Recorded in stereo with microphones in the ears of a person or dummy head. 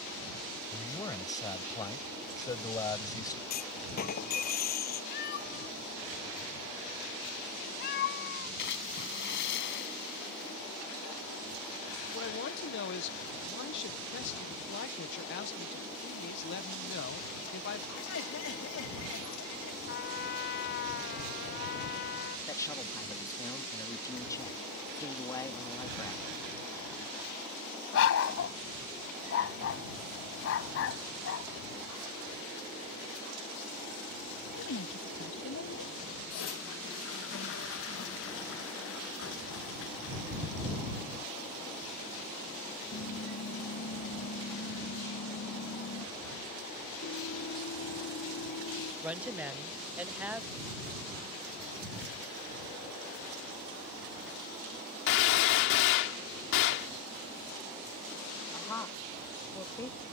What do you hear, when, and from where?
0.7 s a man speaking: 20° left (ahead or behind)
3.5 s a clunk: 45° left (ahead or behind)
5.1 s a cat meowing: 55° left (ahead or behind)
8.6 s a splash: 60° left (ahead or behind)
12.1 s a man speaking: 60° left (ahead or behind)
17.9 s laughter: 75° left (ahead or behind)
19.9 s a trumpet: 65° left (ahead or behind)
22.5 s a man speaking: 15° left (ahead or behind)
27.9 s a dog barking: 70° left (ahead or behind)
34.5 s a woman speaking: 70° left (ahead or behind)
36.3 s a toilet flushing: 65° left (ahead or behind)
42.9 s typing on a keyboard: 65° left (ahead or behind)
49.0 s a woman speaking: 10° right (ahead or behind)
55.1 s a gunshot: 65° left (ahead or behind)
58.5 s a woman speaking: 15° left (ahead or behind)